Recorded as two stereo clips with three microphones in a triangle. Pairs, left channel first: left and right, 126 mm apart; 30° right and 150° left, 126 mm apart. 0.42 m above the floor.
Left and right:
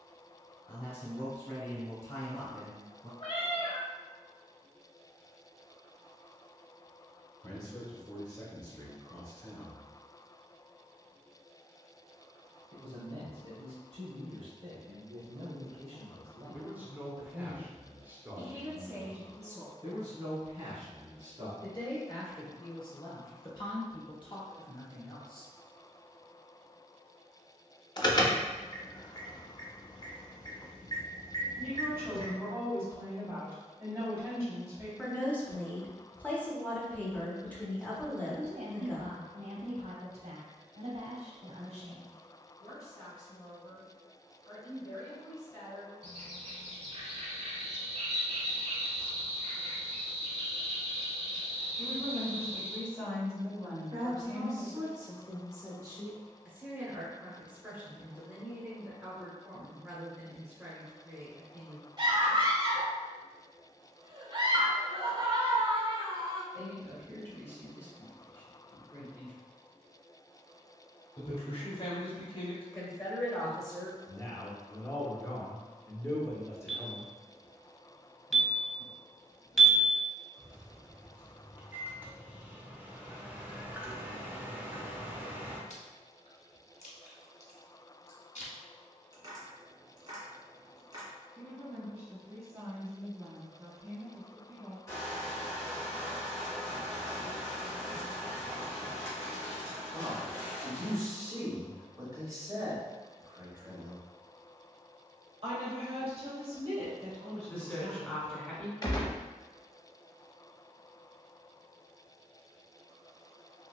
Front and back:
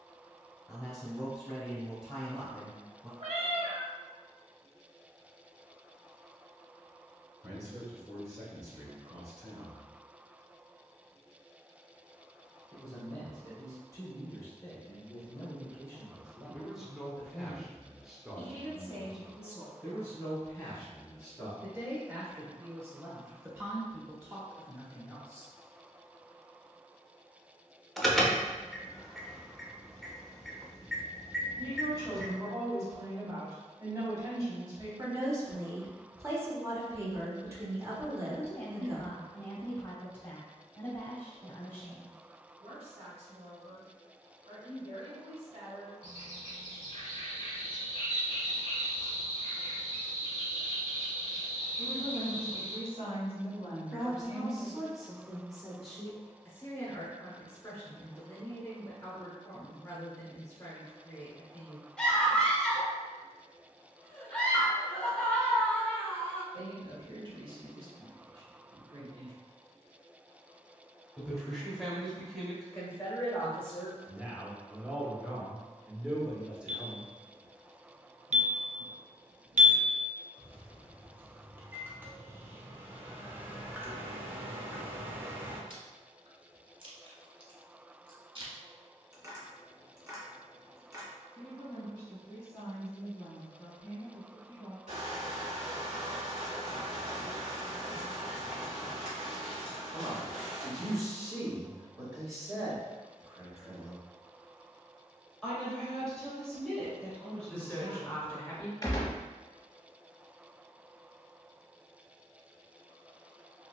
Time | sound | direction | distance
0.7 | a man speaking | 60° left | 1.3 m
3.2 | a cat meowing | 125° left | 0.6 m
7.4 | a man speaking | 105° left | 1.5 m
12.7 | a man speaking | 85° right | 1.0 m
16.5 | a man speaking | 130° right | 0.7 m
18.4 | a woman speaking | 70° right | 1.3 m
19.8 | a man speaking | 80° right | 1.3 m
21.6 | a woman speaking | 95° left | 1.1 m
28.0 | an alarm | 60° left | 0.5 m
31.6 | a woman speaking | 155° right | 1.8 m
35.0 | a woman speaking | 145° left | 0.8 m
38.3 | a woman speaking | 100° right | 1.6 m
42.6 | a woman speaking | 145° left | 1.8 m
46.0 | a bird | 70° right | 0.9 m
51.8 | a woman speaking | 150° left | 1.9 m
53.9 | a woman speaking | 120° right | 1.1 m
56.5 | a woman speaking | 45° right | 0.9 m
62.0 | a scream | 110° right | 1.2 m
66.5 | a man speaking | 150° left | 1.7 m
71.2 | a man speaking | 60° left | 1.2 m
72.7 | a woman speaking | 50° left | 1.0 m
74.1 | a man speaking | 85° left | 0.8 m
76.7 | a bell | straight behind | 0.6 m
80.4 | a microwave | 150° right | 0.6 m
85.7 | chewing | 110° left | 0.9 m
89.1 | tapping | 145° right | 1.3 m
91.3 | a woman speaking | 65° right | 1.3 m
94.9 | crushing | 150° left | 1.6 m
99.9 | a man speaking | 150° right | 1.3 m
105.4 | a woman speaking | 115° right | 1.5 m
107.5 | a woman speaking | 25° left | 1.2 m
108.8 | a gunshot | 30° left | 0.6 m